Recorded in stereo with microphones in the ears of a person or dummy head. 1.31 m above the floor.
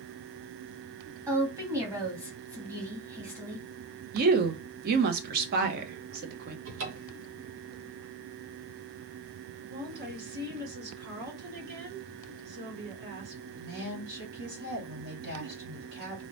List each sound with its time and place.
1.3 s a woman speaking: 10° right (ahead or behind), 1.4 m
4.1 s a woman speaking: 50° right (ahead or behind), 0.7 m
6.7 s a cupboard door: 75° right (ahead or behind), 0.8 m
9.7 s a woman speaking: 60° right (ahead or behind), 1.8 m
13.5 s a woman speaking: 60° right (ahead or behind), 1.7 m